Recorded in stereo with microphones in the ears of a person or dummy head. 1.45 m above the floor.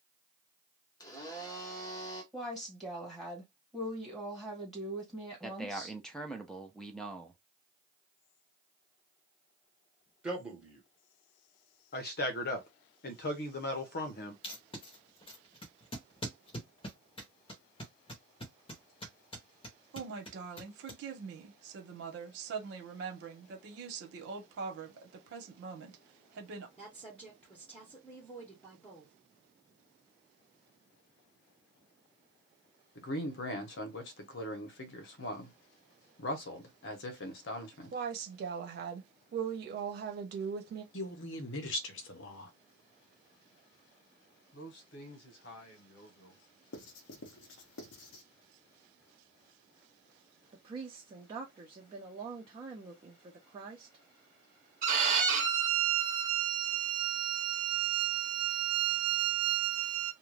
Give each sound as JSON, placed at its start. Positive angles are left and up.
{"t": 1.0, "sound": "a blender", "side_deg": 20, "distance_m": 0.8}
{"t": 2.3, "sound": "a woman speaking", "side_deg": 0, "distance_m": 1.3}
{"t": 5.4, "sound": "a man speaking", "side_deg": 0, "distance_m": 0.6}
{"t": 10.2, "sound": "a man speaking", "side_deg": -5, "distance_m": 1.1}
{"t": 11.9, "sound": "a man speaking", "side_deg": 55, "distance_m": 0.7}
{"t": 14.4, "sound": "tape being pulled", "side_deg": 35, "distance_m": 0.8}
{"t": 19.9, "sound": "a woman speaking", "side_deg": -75, "distance_m": 1.1}
{"t": 26.8, "sound": "a woman speaking", "side_deg": 5, "distance_m": 1.0}
{"t": 33.0, "sound": "a man speaking", "side_deg": 80, "distance_m": 0.9}
{"t": 37.9, "sound": "a woman speaking", "side_deg": -55, "distance_m": 0.8}
{"t": 40.9, "sound": "a woman speaking", "side_deg": 70, "distance_m": 0.7}
{"t": 44.5, "sound": "a man speaking", "side_deg": 75, "distance_m": 1.1}
{"t": 46.7, "sound": "writing", "side_deg": 80, "distance_m": 0.7}
{"t": 50.5, "sound": "a woman speaking", "side_deg": -25, "distance_m": 0.6}
{"t": 54.8, "sound": "a violin", "side_deg": -50, "distance_m": 1.4}